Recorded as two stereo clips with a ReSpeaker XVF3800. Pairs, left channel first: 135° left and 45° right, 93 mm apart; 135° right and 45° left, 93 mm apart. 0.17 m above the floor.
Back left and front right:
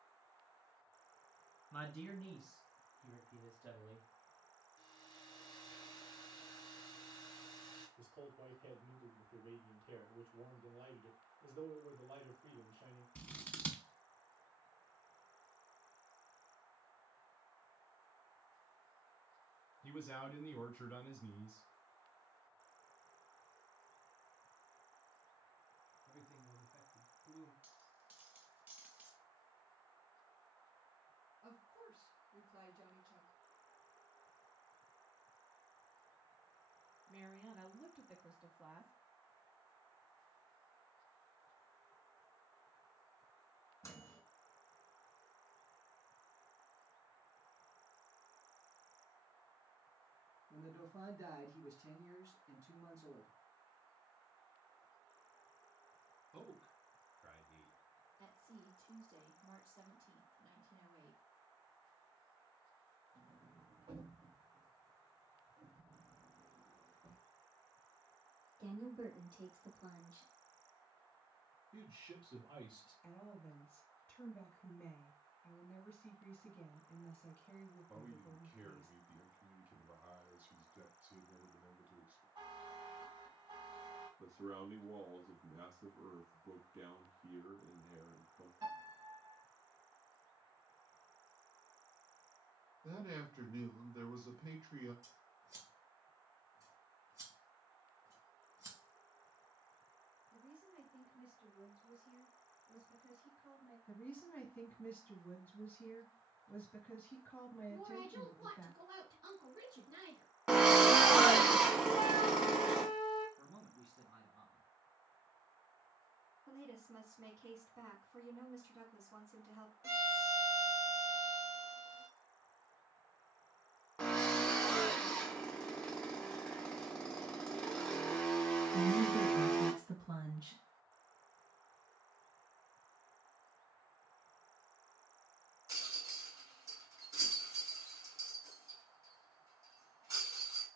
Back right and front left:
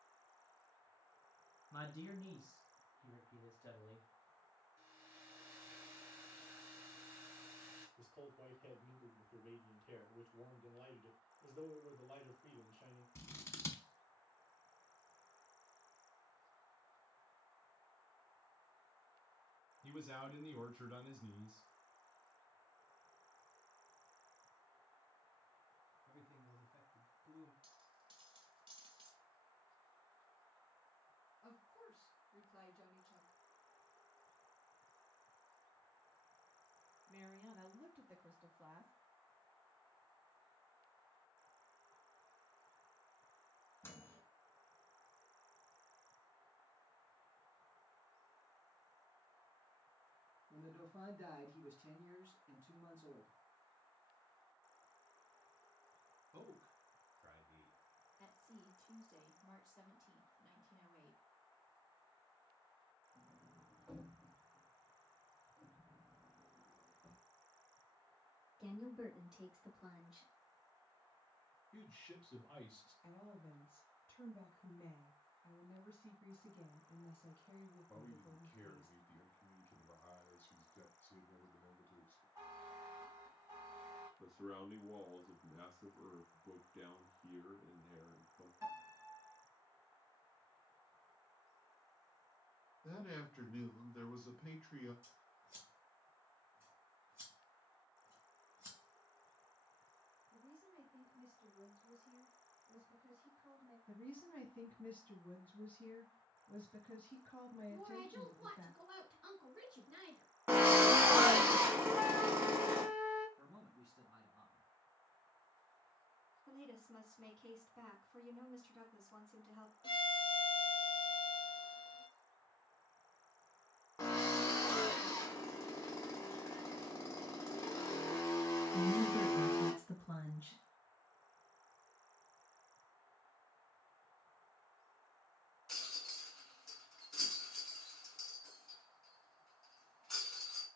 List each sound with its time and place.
1.7 s a man speaking: 155° right, 2.0 m; by 4.1 s 75° right, 2.0 m
4.8 s a hair dryer: 105° left, 0.9 m
8.0 s a man speaking: 45° right, 3 m
13.2 s scissors: 165° right, 0.6 m
19.8 s a man speaking: 115° left, 1.7 m
26.1 s a man speaking: 165° right, 1.6 m
27.6 s a dropped coin: 20° left, 1.0 m
31.4 s a woman speaking: 55° right, 2.5 m
37.1 s a woman speaking: 10° left, 1.0 m
43.8 s a microwave: 175° left, 1.0 m
50.5 s a man speaking: 15° right, 2.5 m
56.3 s a man speaking: 30° left, 1.2 m
58.2 s a woman speaking: 45° right, 3 m
63.1 s a sliding door: 40° right, 1.7 m
68.6 s a woman speaking: 35° right, 2 m
71.7 s a man speaking: 50° right, 3.5 m
73.0 s a woman speaking: 175° right, 1.2 m
77.9 s a man speaking: 95° right, 1.2 m
82.3 s a buzzer: 15° right, 2.0 m
84.2 s a man speaking: 40° right, 1.2 m
88.6 s a piano: 15° right, 2 m
92.8 s a man speaking: 55° right, 1.7 m
95.0 s scissors: 10° right, 2.5 m
100.3 s a woman speaking: 10° left, 1.6 m
103.9 s a woman speaking: straight behind, 1.6 m
107.7 s a woman speaking: 30° right, 2 m
110.5 s a drill: 25° left, 1.0 m
111.8 s a flute: 120° left, 0.8 m
113.4 s a man speaking: 25° right, 3 m
116.5 s a woman speaking: 60° right, 1.9 m
119.8 s a violin: 100° right, 1.1 m
124.0 s a drill: 155° right, 1.3 m
128.7 s a woman speaking: 70° right, 2 m
135.7 s a rattle: 50° right, 1.7 m